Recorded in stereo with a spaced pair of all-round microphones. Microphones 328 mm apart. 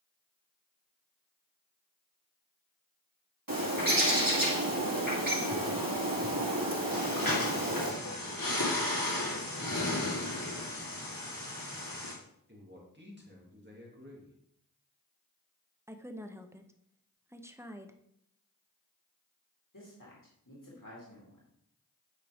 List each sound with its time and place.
3.5 s a bird: 70° right (ahead or behind), 2 m
6.9 s breathing: 70° left (ahead or behind), 1.9 m
12.5 s a man speaking: 30° right (ahead or behind), 2 m
15.9 s a woman speaking: 10° right (ahead or behind), 0.6 m
19.7 s a man speaking: 65° left (ahead or behind), 2 m